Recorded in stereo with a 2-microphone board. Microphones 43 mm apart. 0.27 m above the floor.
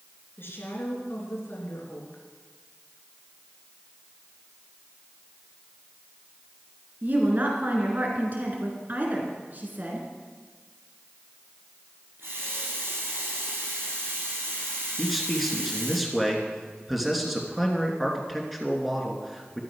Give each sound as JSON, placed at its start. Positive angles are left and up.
{"t": 0.4, "sound": "a woman speaking", "side_deg": 55, "distance_m": 4.0}
{"t": 7.0, "sound": "a woman speaking", "side_deg": -45, "distance_m": 3.5}
{"t": 12.2, "sound": "a running tap", "side_deg": -70, "distance_m": 5.0}
{"t": 15.0, "sound": "a man speaking", "side_deg": 0, "distance_m": 3.0}